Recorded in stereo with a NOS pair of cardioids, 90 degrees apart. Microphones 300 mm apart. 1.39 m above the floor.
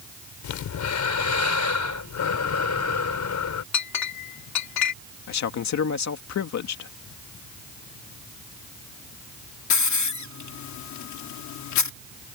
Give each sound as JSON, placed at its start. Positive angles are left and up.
{"t": 0.4, "sound": "breathing", "azimuth_deg": 70}
{"t": 3.7, "sound": "a clink", "azimuth_deg": 65}
{"t": 5.3, "sound": "a man speaking", "azimuth_deg": 65}
{"t": 9.7, "sound": "a hiss", "azimuth_deg": 70}